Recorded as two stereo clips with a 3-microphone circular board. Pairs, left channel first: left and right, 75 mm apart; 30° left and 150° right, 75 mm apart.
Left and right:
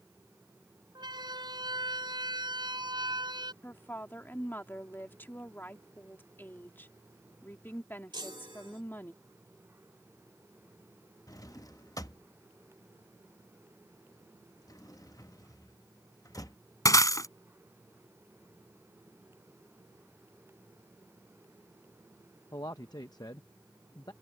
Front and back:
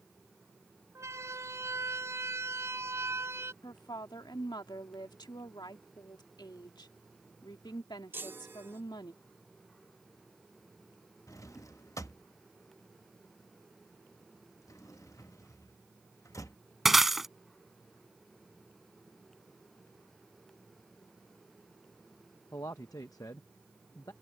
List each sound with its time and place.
0.9 s a siren: 100° right; by 3.5 s 95° right
3.6 s a woman speaking: 30° left
8.1 s a chime: 90° right
11.3 s a drawer: 65° left
16.9 s breaking glass: 125° left
22.5 s a man speaking: 65° left